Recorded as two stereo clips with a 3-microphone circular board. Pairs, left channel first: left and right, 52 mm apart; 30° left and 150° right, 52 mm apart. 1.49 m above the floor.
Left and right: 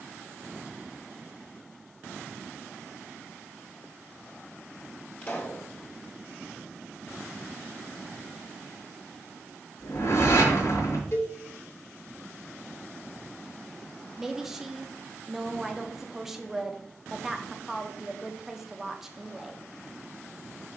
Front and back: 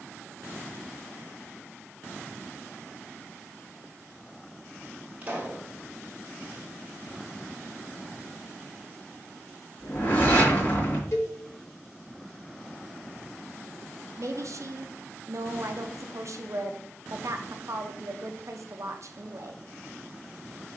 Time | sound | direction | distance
5.2 | a pop | 150° left | 2 m
9.8 | a whoosh | 80° left | 3 m
11.1 | a cowbell | 55° left | 1.7 m
14.2 | a woman speaking | 170° right | 1.1 m